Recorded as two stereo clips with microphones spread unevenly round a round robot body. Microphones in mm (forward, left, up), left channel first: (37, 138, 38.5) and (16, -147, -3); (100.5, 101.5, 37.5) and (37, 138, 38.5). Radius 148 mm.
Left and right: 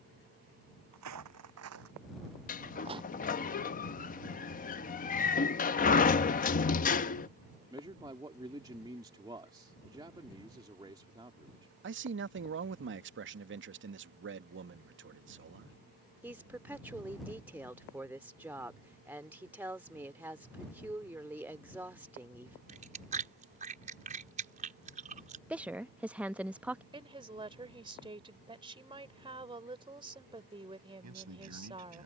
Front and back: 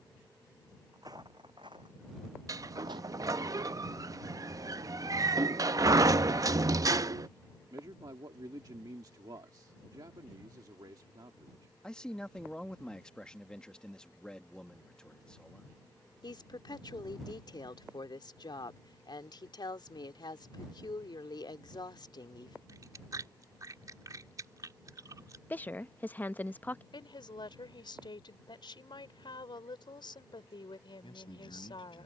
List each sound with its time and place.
0.9 s footsteps: 130° right; by 3.1 s 175° right
2.5 s a sliding door: 150° left
7.7 s a man speaking: 165° right
11.8 s a man speaking: 105° right
16.2 s a woman speaking: 10° right
22.7 s chewing: 155° right
25.5 s a woman speaking: 35° right
26.9 s a woman speaking: 20° right
31.0 s a man speaking: 65° right